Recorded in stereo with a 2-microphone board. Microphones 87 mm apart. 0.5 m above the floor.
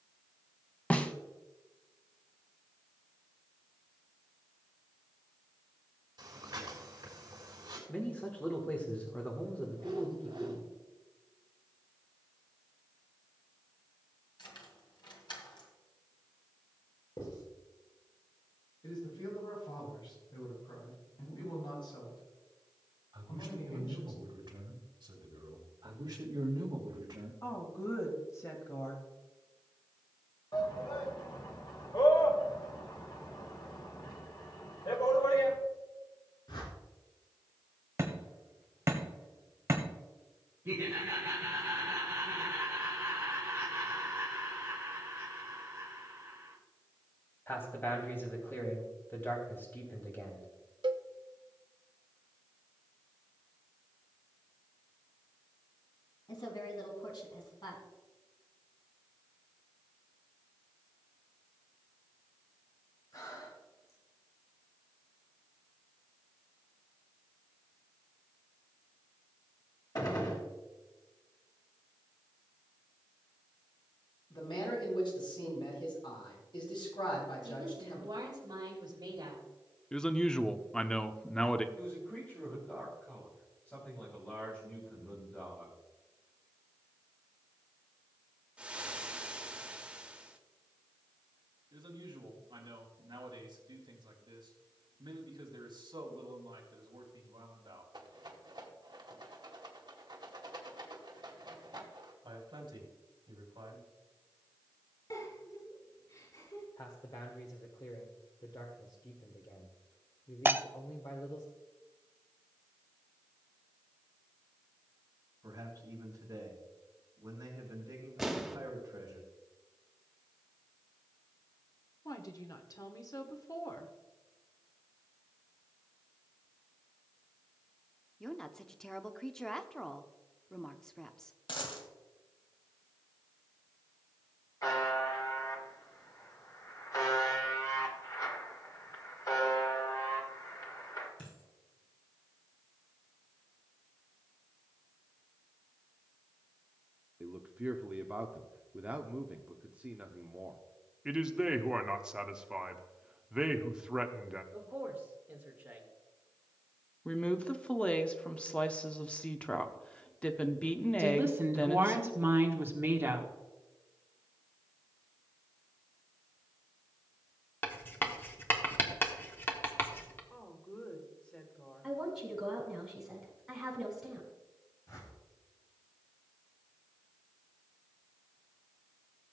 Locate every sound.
0.9 s a snare drum: 15° left (ahead or behind), 0.8 m
6.2 s breathing: 55° right (ahead or behind), 4.5 m
7.9 s a man speaking: 20° left (ahead or behind), 1.6 m
9.8 s a whoosh: 70° right (ahead or behind), 4.5 m
14.4 s keys jangling: 70° left (ahead or behind), 2.5 m
17.2 s writing: 60° left (ahead or behind), 5.5 m
18.8 s a man speaking: 75° left (ahead or behind), 5.5 m
23.1 s a man speaking: 70° right (ahead or behind), 3.5 m
25.8 s a man speaking: 60° right (ahead or behind), 2.5 m
27.4 s a woman speaking: 40° left (ahead or behind), 2.5 m
30.5 s a shout: 55° left (ahead or behind), 2.5 m
36.5 s a whoosh: 65° left (ahead or behind), 2.5 m
38.0 s hammering: 35° right (ahead or behind), 1.7 m
40.6 s laughter: 30° right (ahead or behind), 1.9 m
47.5 s a man speaking: 25° left (ahead or behind), 3 m
50.8 s a cowbell: 75° right (ahead or behind), 0.6 m
56.3 s a woman speaking: 65° left (ahead or behind), 3.5 m
63.1 s breathing: 50° left (ahead or behind), 2.5 m
70.0 s a gunshot: 50° left (ahead or behind), 2.5 m
74.3 s a man speaking: 80° left, 5.5 m
77.4 s a woman speaking: 60° right (ahead or behind), 3 m
79.9 s a man speaking: 10° left (ahead or behind), 0.7 m
81.8 s a man speaking: 15° left (ahead or behind), 3.5 m
88.6 s frying: 15° right (ahead or behind), 1.1 m
91.7 s a man speaking: 70° right (ahead or behind), 3 m
97.9 s a rattle: 65° right (ahead or behind), 1.9 m
102.2 s a man speaking: 70° right (ahead or behind), 3 m
105.1 s a giggle: 45° left (ahead or behind), 4.5 m
106.8 s a man speaking: 50° left (ahead or behind), 1.2 m
110.5 s breaking glass: 25° right (ahead or behind), 0.5 m
115.4 s a man speaking: 40° right (ahead or behind), 5 m
118.2 s an explosion: 5° right (ahead or behind), 1.2 m
122.0 s a woman speaking: 45° left (ahead or behind), 1.2 m
128.2 s a woman speaking: 5° left (ahead or behind), 0.7 m
131.5 s a dropped coin: 80° left, 1.5 m
134.6 s a buzzer: 45° left (ahead or behind), 1.9 m
141.2 s a dropped coin: 85° left, 3.5 m
147.2 s a man speaking: 20° right (ahead or behind), 0.7 m
151.1 s a man speaking: 10° right (ahead or behind), 0.8 m
154.5 s a man speaking: 20° right (ahead or behind), 1.9 m
157.1 s a woman speaking: 15° left (ahead or behind), 0.8 m
161.0 s a woman speaking: 30° right (ahead or behind), 1.1 m
167.6 s writing: 25° left (ahead or behind), 1.2 m
170.3 s a woman speaking: 15° left (ahead or behind), 1.9 m
171.8 s a woman speaking: 5° right (ahead or behind), 5.5 m
174.9 s a whoosh: 45° left (ahead or behind), 2.5 m